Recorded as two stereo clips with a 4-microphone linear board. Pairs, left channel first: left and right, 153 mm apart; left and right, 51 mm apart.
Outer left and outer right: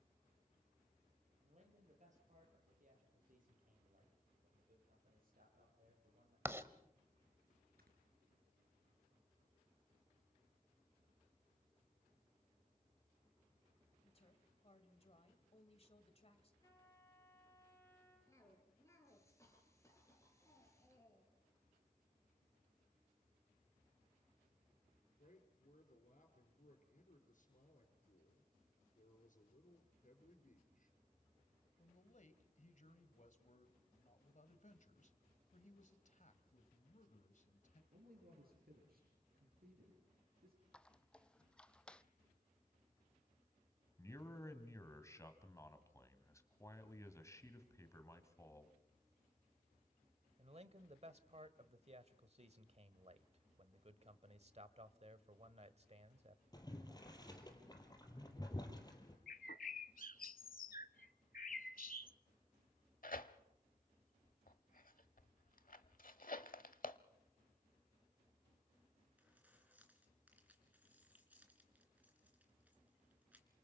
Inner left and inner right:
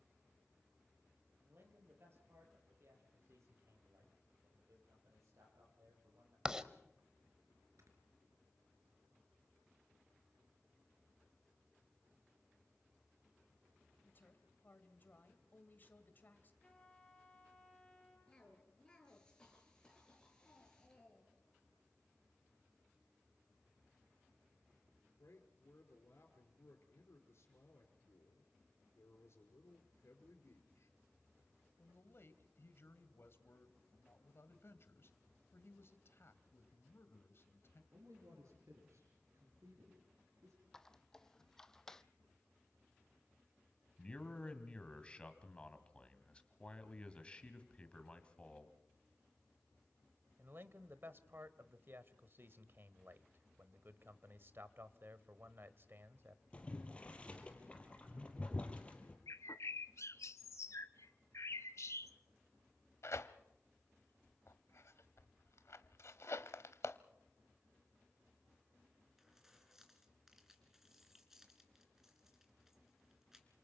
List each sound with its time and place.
1.4 s a man speaking: 50° right (ahead or behind), 7 m; by 6.3 s 75° right (ahead or behind), 10.5 m
6.5 s writing: 15° right (ahead or behind), 1.0 m
7.8 s snoring: 80° right, 4.5 m
14.0 s a woman speaking: 40° left (ahead or behind), 2 m
16.6 s a trumpet: 20° left (ahead or behind), 8.5 m
18.3 s a cough: 20° left (ahead or behind), 6.5 m
25.2 s a man speaking: 55° left (ahead or behind), 4.5 m
31.8 s a man speaking: 55° left (ahead or behind), 1.9 m
37.9 s a man speaking: 75° right (ahead or behind), 7.5 m
40.7 s a squeak: 5° left (ahead or behind), 0.6 m
44.0 s a man speaking: 20° left (ahead or behind), 2 m
50.4 s a man speaking: 45° right (ahead or behind), 1.2 m
56.5 s boiling: 25° left (ahead or behind), 3 m
59.3 s a bird: 65° left (ahead or behind), 0.7 m
63.0 s tearing paper: 65° left (ahead or behind), 0.9 m
69.2 s keys jangling: 10° right (ahead or behind), 2.5 m